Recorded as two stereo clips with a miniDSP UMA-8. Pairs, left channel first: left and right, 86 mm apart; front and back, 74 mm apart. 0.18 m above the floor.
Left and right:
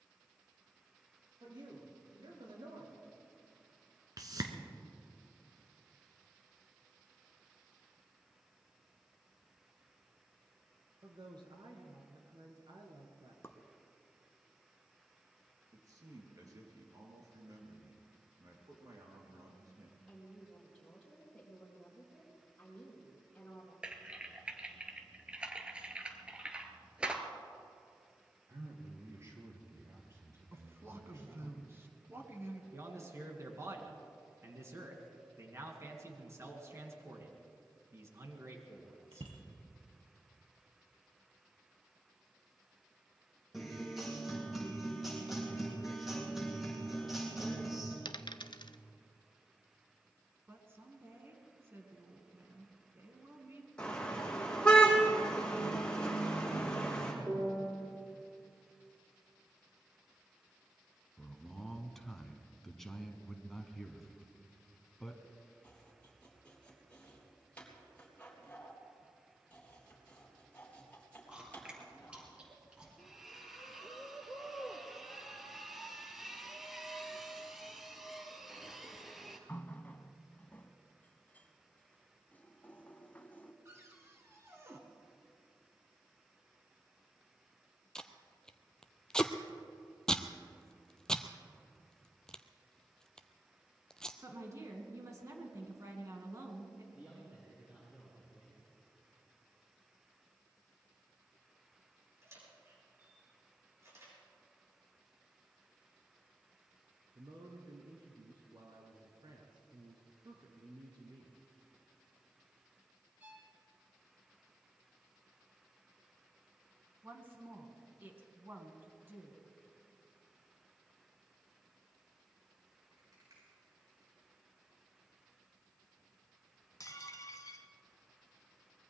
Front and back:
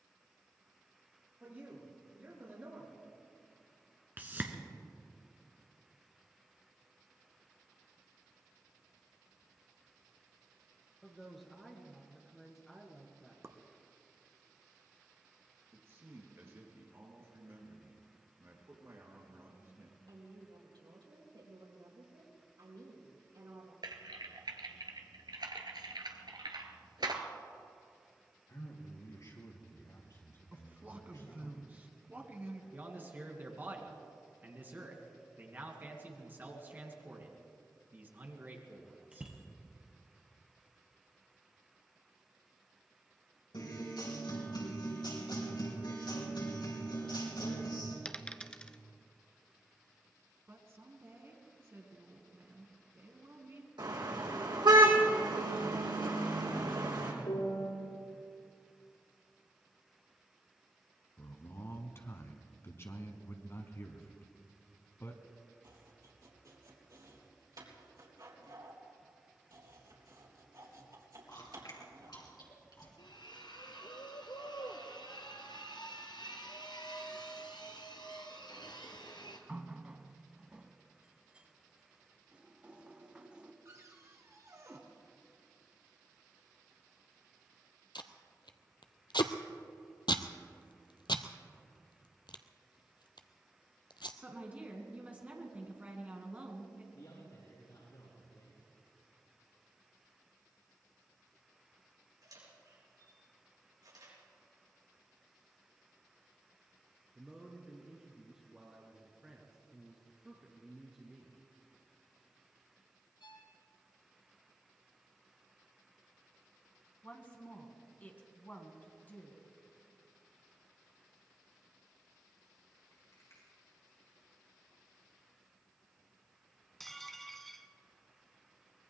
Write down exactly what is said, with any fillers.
But you, you're from the north. Of those I have, the friends I love best. It seemed as if he almost remembered me, and I put my arm around his neck. And you then told her that you were in love with her? I mean, and all that. Apparently reassured by the absence of a flock of them flocking in beyond the sphere of their body, and this earth, they now fancied themselves transported, these ungrateful ones. But someday, said the old man, they will meet. For a long time, the giant would not hear of it. But But my dear, you must never think of riding out alone. The young inventor did not know what to think. The mode had been introduced while I was in France and was perfectly new to me. Once more, it won't do.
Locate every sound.
1.4 s a man speaking: 120° right, 7 m
4.2 s a whoosh: 120° right, 1.4 m
11.0 s a woman speaking: 90° right, 2.5 m
13.4 s a pop: 140° left, 1.1 m
15.7 s a man speaking: 130° right, 3.5 m
20.1 s a woman speaking: 170° left, 4.5 m
23.8 s typing on a keyboard: 170° right, 1.4 m
28.5 s a man speaking: 40° right, 3.5 m
30.5 s a man speaking: 130° right, 1.7 m
32.7 s a man speaking: 130° right, 2 m
39.1 s a bicycle bell: 105° right, 3 m
43.5 s a guitar: 5° right, 5 m
48.0 s a dropped coin: 75° left, 0.6 m
50.5 s a woman speaking: 140° right, 2 m
53.8 s a car horn: 170° left, 4 m
57.3 s a piano: 15° right, 5.5 m
61.2 s a man speaking: 5° left, 1.5 m
65.6 s chopping: 160° left, 3.5 m
71.3 s chewing: 15° right, 3 m
73.0 s a splash: 5° right, 1.5 m
79.5 s a running tap: 130° left, 0.7 m
83.7 s a cupboard door: 140° right, 2 m
88.0 s tape being pulled: 5° left, 0.8 m
94.2 s a woman speaking: 120° right, 2 m
96.9 s a man speaking: 15° right, 5 m
102.2 s a camera shutter: 150° right, 7.5 m
107.2 s a man speaking: 100° right, 1.9 m
113.2 s a violin: 20° right, 2.5 m
117.0 s a woman speaking: 45° right, 1.8 m
122.9 s a rattle: 50° right, 7.5 m
126.8 s dishes clattering: 85° left, 1.0 m